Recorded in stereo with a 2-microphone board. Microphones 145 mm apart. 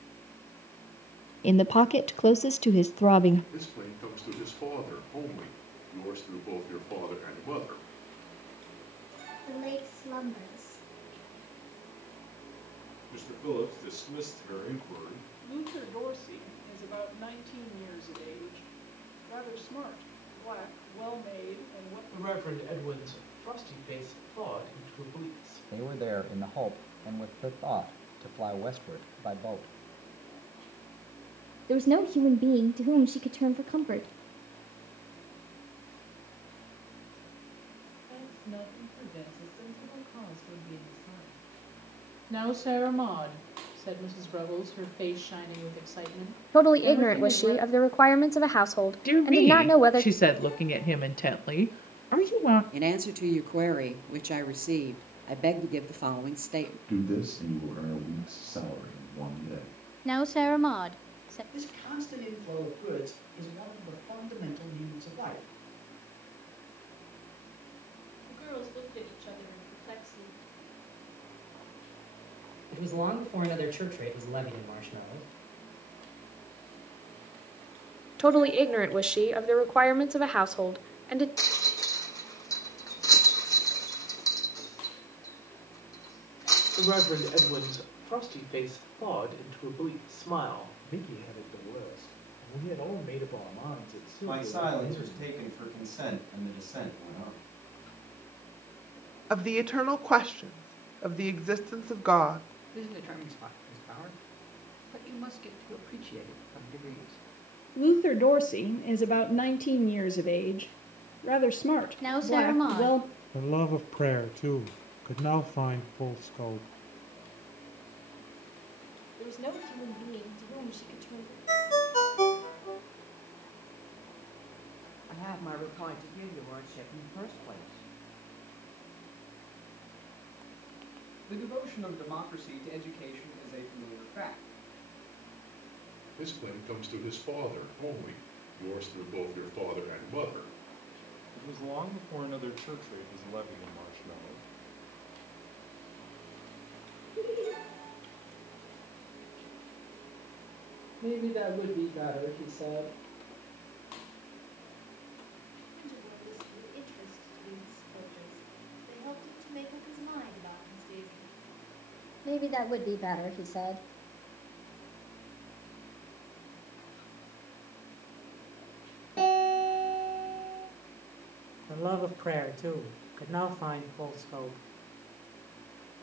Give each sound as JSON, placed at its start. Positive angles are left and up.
{"t": 1.4, "sound": "a woman speaking", "side_deg": 50, "distance_m": 0.5}
{"t": 3.5, "sound": "a man speaking", "side_deg": 20, "distance_m": 4.0}
{"t": 9.5, "sound": "a woman speaking", "side_deg": -5, "distance_m": 8.0}
{"t": 13.1, "sound": "a man speaking", "side_deg": -15, "distance_m": 8.0}
{"t": 15.4, "sound": "a woman speaking", "side_deg": 35, "distance_m": 3.0}
{"t": 22.1, "sound": "a woman speaking", "side_deg": 20, "distance_m": 9.0}
{"t": 25.7, "sound": "a man speaking", "side_deg": -35, "distance_m": 0.9}
{"t": 31.7, "sound": "a woman speaking", "side_deg": -75, "distance_m": 0.7}
{"t": 38.1, "sound": "a woman speaking", "side_deg": 5, "distance_m": 5.5}
{"t": 42.3, "sound": "a woman speaking", "side_deg": -25, "distance_m": 3.0}
{"t": 46.5, "sound": "a woman speaking", "side_deg": 20, "distance_m": 0.5}
{"t": 49.0, "sound": "a woman speaking", "side_deg": 80, "distance_m": 0.8}
{"t": 52.7, "sound": "a woman speaking", "side_deg": -85, "distance_m": 1.0}
{"t": 56.9, "sound": "a man speaking", "side_deg": -10, "distance_m": 2.5}
{"t": 60.0, "sound": "a woman speaking", "side_deg": 5, "distance_m": 0.7}
{"t": 61.5, "sound": "a man speaking", "side_deg": -65, "distance_m": 5.5}
{"t": 68.3, "sound": "a woman speaking", "side_deg": 30, "distance_m": 5.0}
{"t": 72.7, "sound": "a man speaking", "side_deg": -65, "distance_m": 3.0}
{"t": 78.2, "sound": "a woman speaking", "side_deg": -5, "distance_m": 0.8}
{"t": 81.4, "sound": "a rattle", "side_deg": 25, "distance_m": 1.3}
{"t": 86.8, "sound": "a woman speaking", "side_deg": 25, "distance_m": 4.5}
{"t": 90.8, "sound": "a man speaking", "side_deg": 70, "distance_m": 1.6}
{"t": 94.2, "sound": "a man speaking", "side_deg": -25, "distance_m": 7.5}
{"t": 99.3, "sound": "a woman speaking", "side_deg": -5, "distance_m": 0.9}
{"t": 102.7, "sound": "a man speaking", "side_deg": -5, "distance_m": 2.5}
{"t": 107.8, "sound": "a woman speaking", "side_deg": 65, "distance_m": 0.6}
{"t": 112.0, "sound": "a woman speaking", "side_deg": 5, "distance_m": 1.6}
{"t": 113.3, "sound": "a man speaking", "side_deg": 55, "distance_m": 0.5}
{"t": 119.2, "sound": "a woman speaking", "side_deg": 50, "distance_m": 2.5}
{"t": 121.5, "sound": "a ringtone", "side_deg": 55, "distance_m": 0.7}
{"t": 125.1, "sound": "a woman speaking", "side_deg": 25, "distance_m": 1.5}
{"t": 131.3, "sound": "a man speaking", "side_deg": 0, "distance_m": 7.0}
{"t": 136.2, "sound": "a man speaking", "side_deg": -50, "distance_m": 5.0}
{"t": 141.3, "sound": "a man speaking", "side_deg": -35, "distance_m": 1.9}
{"t": 147.2, "sound": "laughter", "side_deg": -40, "distance_m": 1.6}
{"t": 151.0, "sound": "a woman speaking", "side_deg": -40, "distance_m": 3.5}
{"t": 155.8, "sound": "a woman speaking", "side_deg": -65, "distance_m": 4.5}
{"t": 162.2, "sound": "a woman speaking", "side_deg": 25, "distance_m": 1.6}
{"t": 169.2, "sound": "a guitar", "side_deg": 10, "distance_m": 6.0}
{"t": 171.7, "sound": "a man speaking", "side_deg": -20, "distance_m": 2.0}